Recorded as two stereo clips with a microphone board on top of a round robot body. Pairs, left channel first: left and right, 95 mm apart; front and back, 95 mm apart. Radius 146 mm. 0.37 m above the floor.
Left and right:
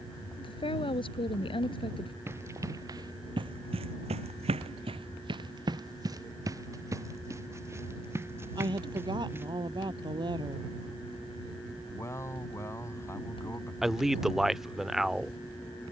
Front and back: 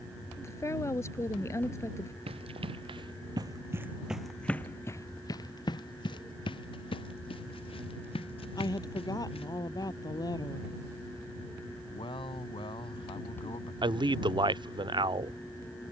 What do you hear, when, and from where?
0.4 s a woman speaking: 60° left
2.3 s running footsteps: 155° right; by 9.5 s 25° right
8.6 s a woman speaking: 50° right
11.9 s a man speaking: 30° left
13.8 s a man speaking: 175° right